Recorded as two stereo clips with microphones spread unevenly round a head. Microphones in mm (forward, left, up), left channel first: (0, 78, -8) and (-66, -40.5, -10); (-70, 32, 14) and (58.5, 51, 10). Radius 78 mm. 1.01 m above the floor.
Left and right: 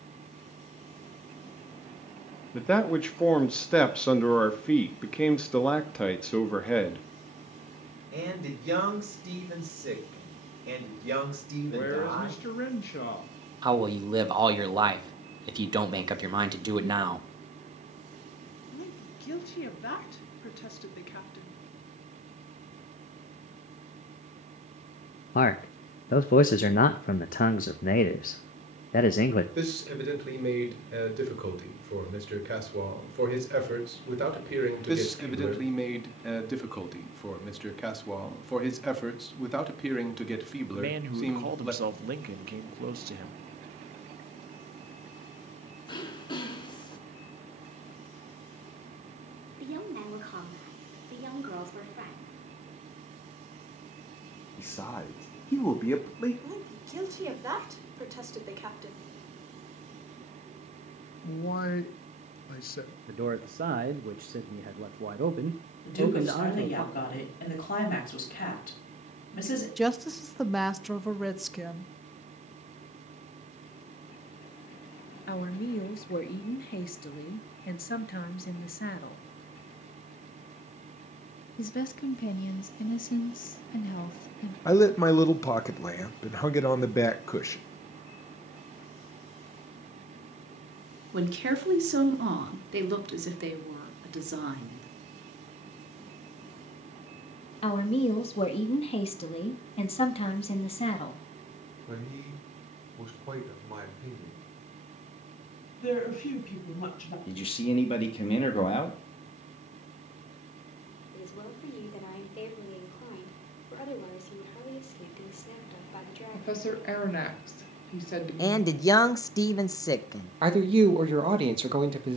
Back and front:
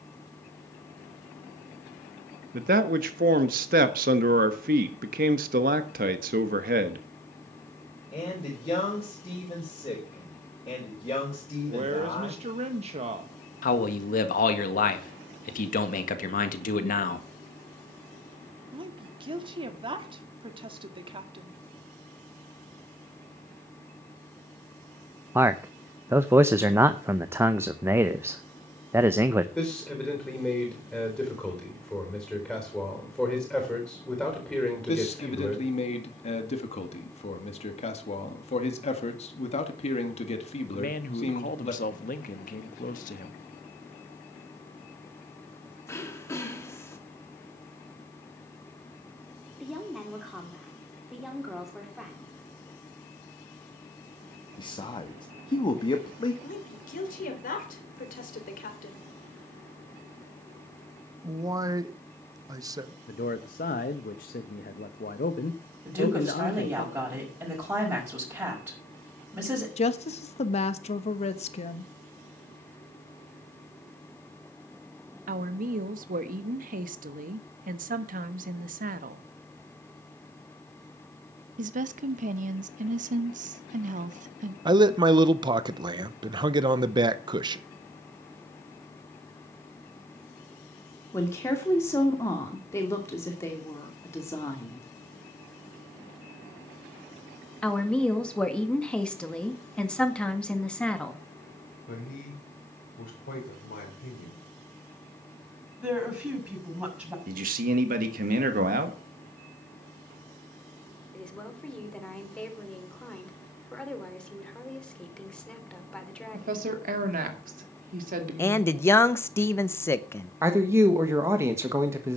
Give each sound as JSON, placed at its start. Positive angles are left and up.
{"t": 2.5, "sound": "a man speaking", "azimuth_deg": -25, "distance_m": 1.0}
{"t": 8.1, "sound": "a man speaking", "azimuth_deg": -105, "distance_m": 4.5}
{"t": 11.7, "sound": "a man speaking", "azimuth_deg": 45, "distance_m": 1.1}
{"t": 13.6, "sound": "a man speaking", "azimuth_deg": -175, "distance_m": 1.7}
{"t": 18.7, "sound": "a woman speaking", "azimuth_deg": 60, "distance_m": 1.9}
{"t": 25.4, "sound": "a man speaking", "azimuth_deg": 80, "distance_m": 0.7}
{"t": 29.6, "sound": "a man speaking", "azimuth_deg": -85, "distance_m": 4.0}
{"t": 34.9, "sound": "a man speaking", "azimuth_deg": 150, "distance_m": 2.0}
{"t": 40.7, "sound": "a man speaking", "azimuth_deg": -130, "distance_m": 1.0}
{"t": 45.9, "sound": "throat clearing", "azimuth_deg": 115, "distance_m": 1.9}
{"t": 49.6, "sound": "a woman speaking", "azimuth_deg": -80, "distance_m": 3.0}
{"t": 54.6, "sound": "a man speaking", "azimuth_deg": 135, "distance_m": 1.4}
{"t": 56.4, "sound": "a woman speaking", "azimuth_deg": 175, "distance_m": 3.5}
{"t": 61.2, "sound": "a man speaking", "azimuth_deg": 70, "distance_m": 1.0}
{"t": 63.1, "sound": "a man speaking", "azimuth_deg": -135, "distance_m": 0.7}
{"t": 65.8, "sound": "a woman speaking", "azimuth_deg": 80, "distance_m": 6.0}
{"t": 69.8, "sound": "a woman speaking", "azimuth_deg": 150, "distance_m": 1.3}
{"t": 75.3, "sound": "a woman speaking", "azimuth_deg": 25, "distance_m": 1.2}
{"t": 81.6, "sound": "a woman speaking", "azimuth_deg": 25, "distance_m": 0.8}
{"t": 84.7, "sound": "a man speaking", "azimuth_deg": 5, "distance_m": 0.8}
{"t": 91.1, "sound": "a woman speaking", "azimuth_deg": -100, "distance_m": 2.5}
{"t": 97.6, "sound": "a woman speaking", "azimuth_deg": 105, "distance_m": 1.9}
{"t": 101.9, "sound": "a man speaking", "azimuth_deg": -170, "distance_m": 4.0}
{"t": 105.8, "sound": "a woman speaking", "azimuth_deg": 85, "distance_m": 6.0}
{"t": 107.3, "sound": "a man speaking", "azimuth_deg": 0, "distance_m": 1.4}
{"t": 111.1, "sound": "a woman speaking", "azimuth_deg": 105, "distance_m": 3.5}
{"t": 116.3, "sound": "a woman speaking", "azimuth_deg": 20, "distance_m": 2.5}
{"t": 118.4, "sound": "a man speaking", "azimuth_deg": 120, "distance_m": 0.8}
{"t": 120.4, "sound": "a man speaking", "azimuth_deg": -65, "distance_m": 1.3}